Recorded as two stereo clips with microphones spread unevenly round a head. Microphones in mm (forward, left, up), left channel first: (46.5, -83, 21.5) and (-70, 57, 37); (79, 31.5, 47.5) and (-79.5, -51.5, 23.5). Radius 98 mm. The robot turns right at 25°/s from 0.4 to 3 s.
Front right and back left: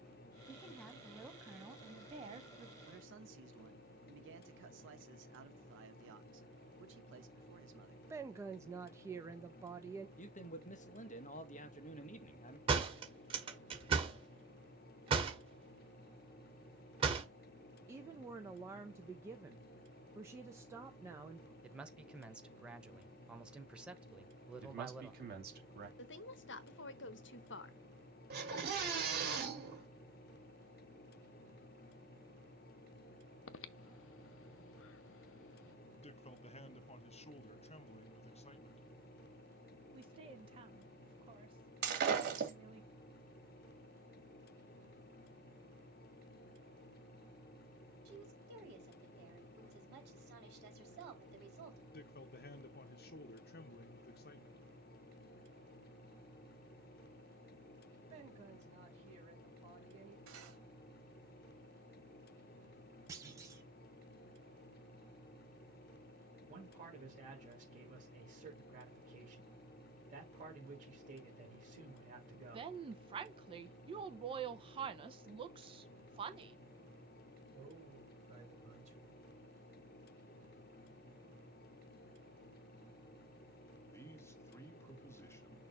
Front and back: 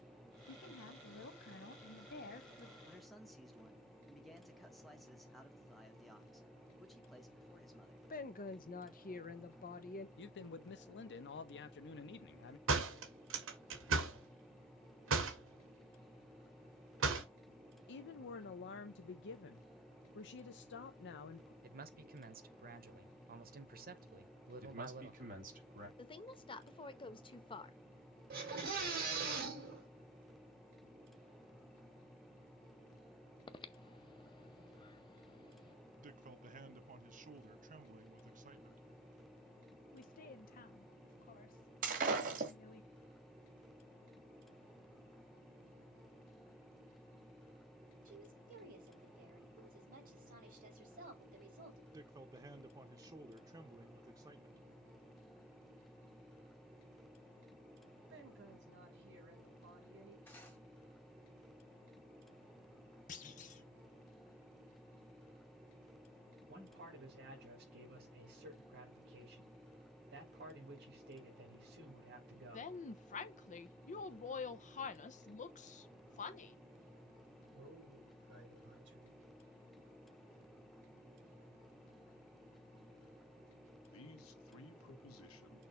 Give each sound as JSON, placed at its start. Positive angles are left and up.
{"t": 0.5, "sound": "a woman speaking", "azimuth_deg": 25, "distance_m": 1.5}
{"t": 2.9, "sound": "a man speaking", "azimuth_deg": 115, "distance_m": 1.3}
{"t": 8.1, "sound": "a woman speaking", "azimuth_deg": 55, "distance_m": 1.0}
{"t": 10.2, "sound": "a man speaking", "azimuth_deg": 0, "distance_m": 0.9}
{"t": 12.7, "sound": "a door slam", "azimuth_deg": -170, "distance_m": 1.7}
{"t": 17.9, "sound": "a woman speaking", "azimuth_deg": 50, "distance_m": 0.6}
{"t": 21.6, "sound": "a man speaking", "azimuth_deg": -145, "distance_m": 1.1}
{"t": 24.6, "sound": "a man speaking", "azimuth_deg": 165, "distance_m": 2.5}
{"t": 26.0, "sound": "a woman speaking", "azimuth_deg": -40, "distance_m": 1.0}
{"t": 28.3, "sound": "a scream", "azimuth_deg": 165, "distance_m": 3.5}
{"t": 33.5, "sound": "breathing", "azimuth_deg": -40, "distance_m": 0.6}
{"t": 36.0, "sound": "a man speaking", "azimuth_deg": -105, "distance_m": 0.8}
{"t": 39.9, "sound": "a woman speaking", "azimuth_deg": 70, "distance_m": 0.7}
{"t": 41.8, "sound": "breaking glass", "azimuth_deg": 160, "distance_m": 2.0}
{"t": 48.0, "sound": "a woman speaking", "azimuth_deg": 160, "distance_m": 3.5}
{"t": 51.9, "sound": "a man speaking", "azimuth_deg": -80, "distance_m": 0.6}
{"t": 58.1, "sound": "a woman speaking", "azimuth_deg": -175, "distance_m": 3.5}
{"t": 60.3, "sound": "cutlery clinking", "azimuth_deg": 105, "distance_m": 1.5}
{"t": 63.1, "sound": "a clunk", "azimuth_deg": 60, "distance_m": 0.7}
{"t": 66.5, "sound": "a man speaking", "azimuth_deg": 175, "distance_m": 3.0}
{"t": 72.5, "sound": "a woman speaking", "azimuth_deg": 70, "distance_m": 0.8}
{"t": 77.5, "sound": "a man speaking", "azimuth_deg": 180, "distance_m": 3.5}
{"t": 83.9, "sound": "a man speaking", "azimuth_deg": 25, "distance_m": 1.4}